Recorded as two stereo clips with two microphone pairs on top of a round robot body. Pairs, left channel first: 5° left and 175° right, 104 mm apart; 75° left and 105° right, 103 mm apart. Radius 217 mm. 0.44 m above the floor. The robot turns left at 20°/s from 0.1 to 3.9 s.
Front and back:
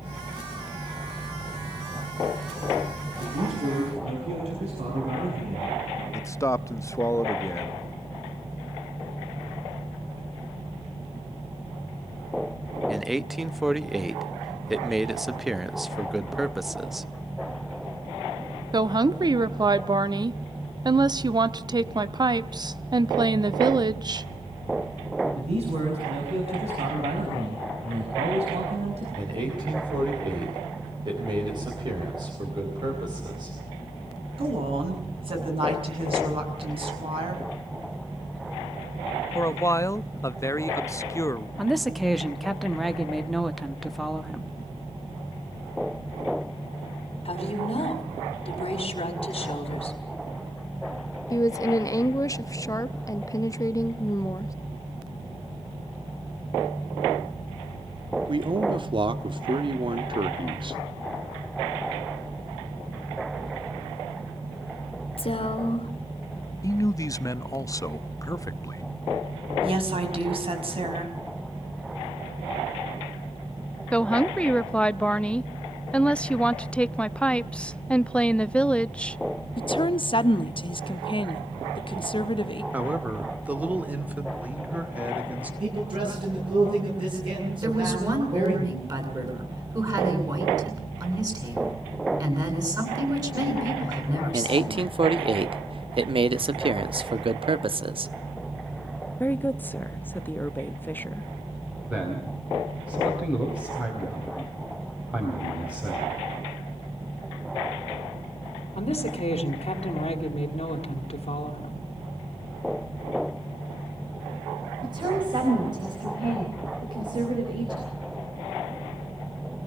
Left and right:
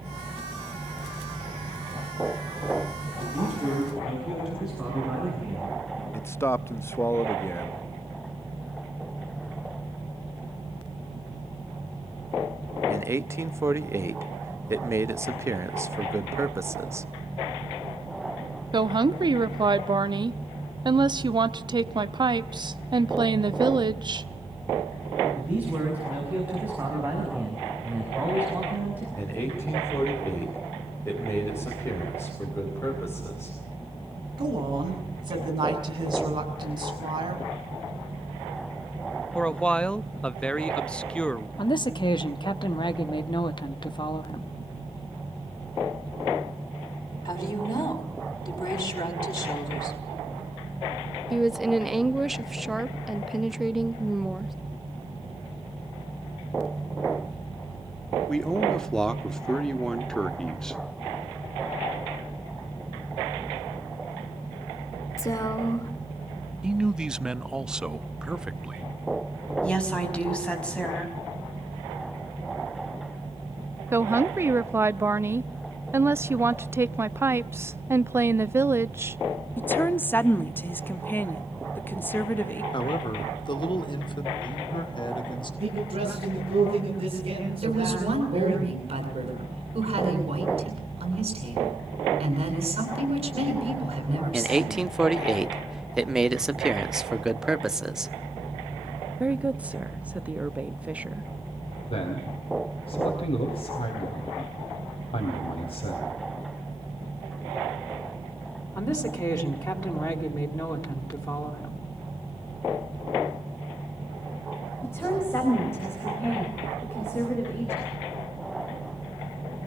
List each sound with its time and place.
3.2 s a man speaking: 175° right, 9 m; by 6.0 s 170° left, 9 m
6.1 s a man speaking: 30° left, 0.8 m
12.9 s a man speaking: 95° right, 1.0 m
18.7 s a woman speaking: 135° right, 1.3 m
25.3 s a man speaking: 175° right, 5.5 m
29.1 s a man speaking: 140° left, 4 m
34.4 s a woman speaking: 145° right, 6.5 m
39.4 s a man speaking: straight ahead, 0.8 m
41.6 s a woman speaking: 95° left, 1.5 m
47.2 s a woman speaking: 35° left, 3.5 m
51.3 s a woman speaking: 25° right, 1.1 m
58.3 s a man speaking: 160° left, 1.6 m
65.2 s a woman speaking: 20° left, 2.5 m
66.6 s a man speaking: 30° right, 0.8 m
69.6 s a woman speaking: 155° left, 5 m
73.9 s a woman speaking: 75° right, 0.8 m
79.6 s a woman speaking: 10° left, 1.3 m
82.7 s a man speaking: 110° left, 2.5 m
85.6 s a man speaking: 140° right, 9.5 m
87.6 s a woman speaking: 125° right, 9 m
94.3 s a man speaking: 175° left, 1.2 m
99.2 s a woman speaking: 50° right, 0.8 m
101.9 s a man speaking: 105° left, 3.5 m
108.7 s a woman speaking: 20° left, 2.5 m
114.8 s a woman speaking: 145° left, 4.5 m